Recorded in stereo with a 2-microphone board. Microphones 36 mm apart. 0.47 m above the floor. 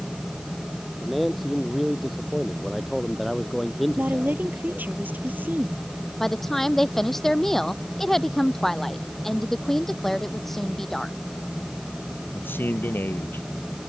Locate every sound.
1.0 s a man speaking: centre (ahead or behind)
4.0 s a woman speaking: 60° right (ahead or behind)
6.2 s a woman speaking: 10° left (ahead or behind)
12.3 s a man speaking: 85° left